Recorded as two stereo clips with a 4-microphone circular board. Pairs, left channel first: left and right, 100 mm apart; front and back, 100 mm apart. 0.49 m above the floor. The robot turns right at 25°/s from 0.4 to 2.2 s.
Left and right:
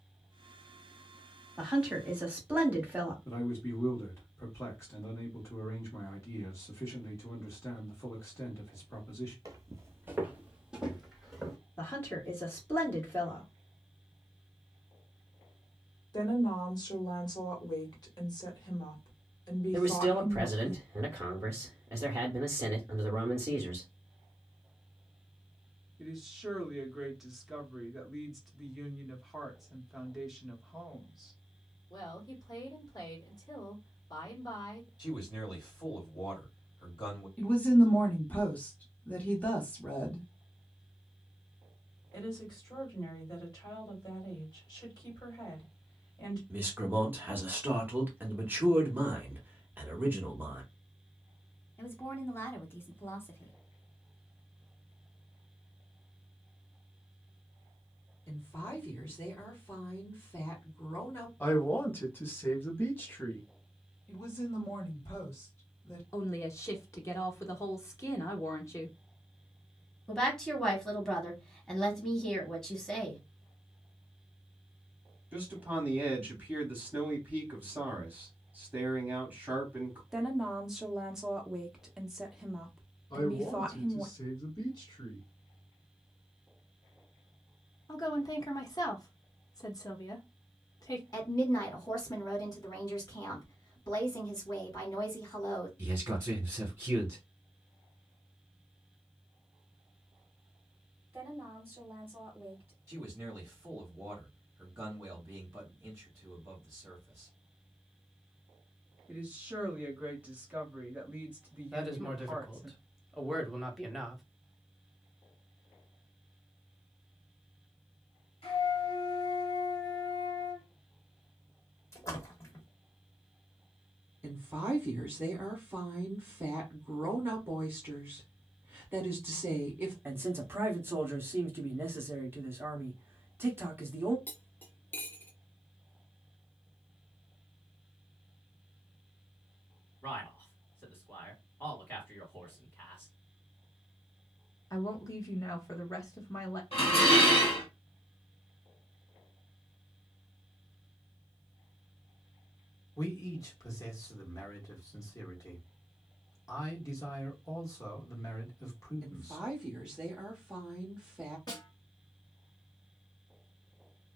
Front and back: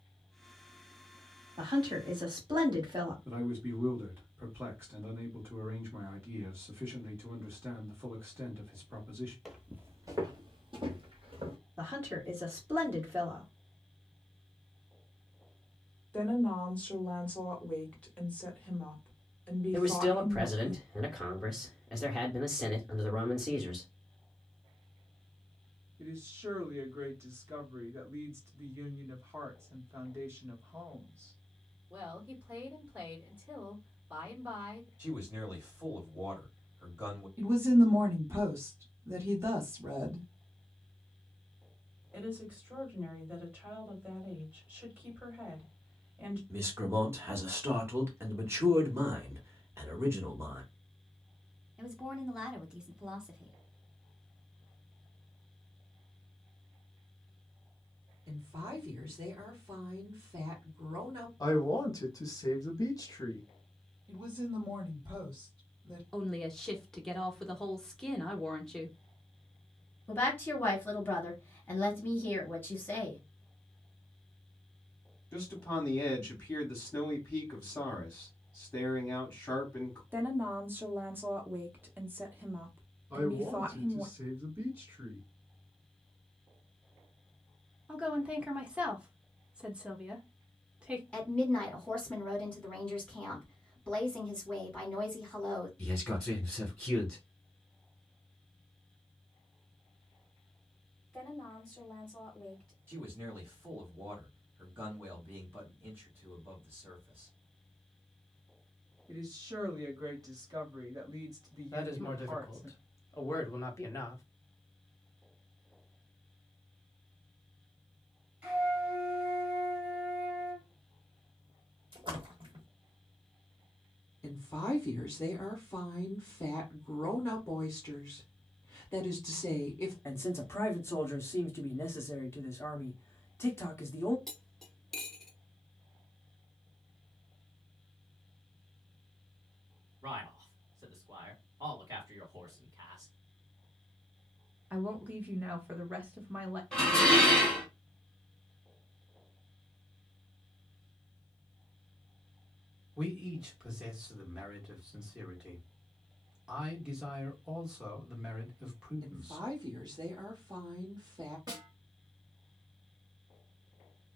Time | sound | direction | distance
1.6 | a woman speaking | 175° right | 1.2 m
3.2 | a man speaking | 130° left | 1.0 m
9.4 | footsteps | 95° right | 0.5 m
11.8 | a woman speaking | 135° left | 1.4 m
16.1 | a woman speaking | 70° left | 1.2 m
19.7 | a man speaking | 90° right | 0.7 m
26.0 | a woman speaking | 175° right | 0.9 m
31.9 | a woman speaking | 110° left | 1.5 m
35.0 | a man speaking | 115° left | 1.7 m
37.4 | a woman speaking | 150° left | 0.8 m
42.1 | a woman speaking | 115° left | 1.8 m
46.5 | a man speaking | 145° right | 0.9 m
51.8 | a woman speaking | 110° left | 0.9 m
58.3 | a woman speaking | 135° left | 1.6 m
61.4 | a man speaking | 30° left | 0.9 m
64.1 | a woman speaking | 140° left | 1.5 m
66.1 | a woman speaking | 80° left | 0.8 m
70.1 | a woman speaking | 15° left | 1.1 m
75.3 | a man speaking | 45° right | 1.0 m
80.1 | a woman speaking | 165° right | 0.7 m
83.1 | a man speaking | 115° left | 2 m
87.9 | a woman speaking | 105° left | 0.8 m
91.1 | a woman speaking | 70° left | 1.7 m
95.8 | a man speaking | 65° right | 1.3 m
101.1 | a woman speaking | 70° right | 1.3 m
102.9 | a man speaking | 135° right | 1.2 m
109.1 | a woman speaking | 160° right | 1.2 m
111.7 | a woman speaking | 5° right | 0.7 m
118.4 | a flute | 105° left | 1.3 m
121.9 | a splash | 150° left | 1.1 m
124.2 | a woman speaking | 45° right | 1.1 m
130.1 | a man speaking | 45° right | 0.8 m
134.3 | cutlery clinking | 75° left | 0.5 m
140.0 | a man speaking | 150° left | 1.6 m
144.7 | a woman speaking | 115° left | 0.8 m
146.7 | dishes clattering | 80° left | 1.2 m
153.0 | a man speaking | 100° left | 1.0 m
159.0 | a woman speaking | 170° right | 1.0 m
161.5 | a snare drum | 130° left | 1.3 m